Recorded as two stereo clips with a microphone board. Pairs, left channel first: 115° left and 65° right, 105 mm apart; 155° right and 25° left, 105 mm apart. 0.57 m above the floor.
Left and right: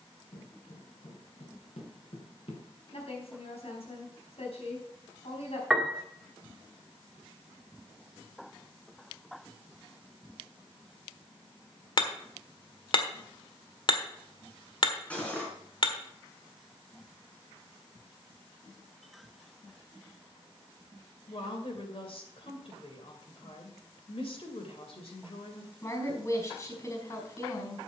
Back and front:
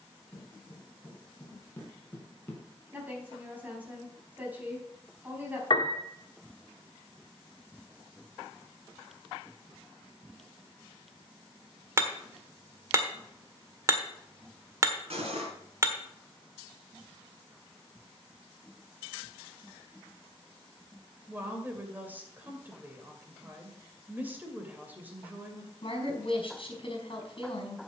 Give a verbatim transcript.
Nothing, Samuel Samson, said she. Only that... While they were thus comfortably occupied, Mister Woodhouse was enjoying... Margaret wished she could have helped feeling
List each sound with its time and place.
0.3 s footsteps: 130° left, 5 m; by 2.7 s 135° left, 3.5 m
2.9 s a woman speaking: 95° left, 4.5 m
5.7 s a piano: 150° right, 1.6 m
12.0 s hammering: 80° left, 1.5 m
15.1 s cutlery clinking: 35° left, 3.5 m
21.3 s a woman speaking: 95° left, 2.5 m
25.8 s a woman speaking: 165° left, 4.5 m